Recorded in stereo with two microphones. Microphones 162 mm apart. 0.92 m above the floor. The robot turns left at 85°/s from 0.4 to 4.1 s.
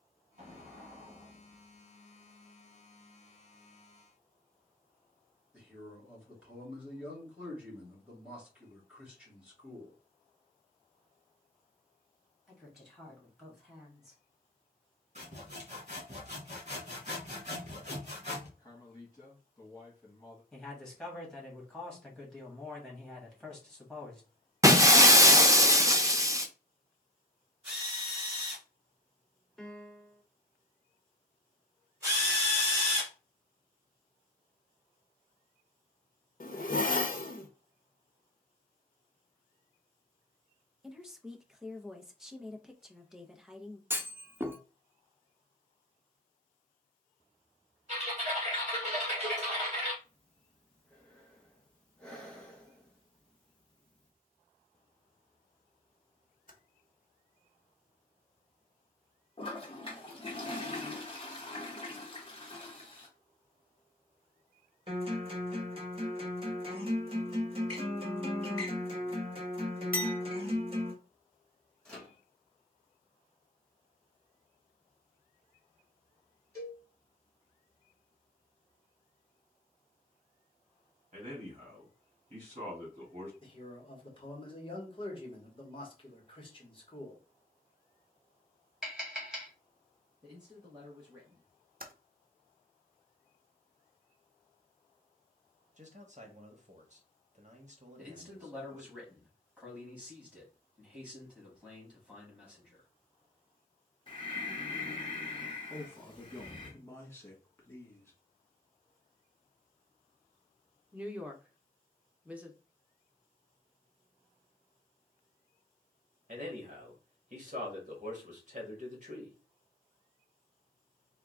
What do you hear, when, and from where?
0.4 s an explosion: 60° right, 1.2 m; by 1.9 s 175° left, 1.2 m
5.5 s a man speaking: 10° right (ahead or behind), 3 m
12.5 s a woman speaking: centre (ahead or behind), 1.8 m
15.2 s sawing: 45° right (ahead or behind), 1.7 m
18.6 s a man speaking: 10° left (ahead or behind), 1.7 m
20.5 s a man speaking: 5° left (ahead or behind), 1.7 m
24.6 s breaking glass: 20° right (ahead or behind), 0.5 m
27.6 s a drill: 10° right (ahead or behind), 2.5 m
29.6 s a piano: 5° left (ahead or behind), 0.7 m
32.0 s a drill: 15° right (ahead or behind), 2.0 m
36.4 s a zipper: 55° left (ahead or behind), 0.7 m
40.8 s a woman speaking: 5° right (ahead or behind), 0.7 m
43.9 s a clunk: 15° right (ahead or behind), 0.6 m
47.9 s typing on a keyboard: 45° right (ahead or behind), 1.8 m
50.0 s breathing: 5° left (ahead or behind), 1.0 m
56.5 s typing on a keyboard: 55° left (ahead or behind), 1.0 m
59.4 s a toilet flushing: 35° left (ahead or behind), 1.0 m
64.9 s a guitar: 35° right (ahead or behind), 2 m
69.9 s a clink: 60° right (ahead or behind), 1.4 m
71.8 s a microwave: 5° left (ahead or behind), 1.7 m
76.5 s a cowbell: 55° right (ahead or behind), 1.7 m
81.1 s a man speaking: 40° right (ahead or behind), 2.5 m
83.4 s a man speaking: 30° left (ahead or behind), 1.2 m
88.8 s tapping: 5° right (ahead or behind), 1.9 m
90.2 s a man speaking: 25° right (ahead or behind), 1.0 m
91.8 s typing on a keyboard: 60° right (ahead or behind), 0.6 m
95.8 s a man speaking: 45° right (ahead or behind), 1.0 m
98.0 s a man speaking: 5° right (ahead or behind), 2.5 m
104.1 s breathing: 30° left (ahead or behind), 1.1 m
105.7 s a man speaking: 15° left (ahead or behind), 1.6 m
110.9 s a woman speaking: 10° right (ahead or behind), 0.7 m
116.3 s a man speaking: 50° right (ahead or behind), 1.6 m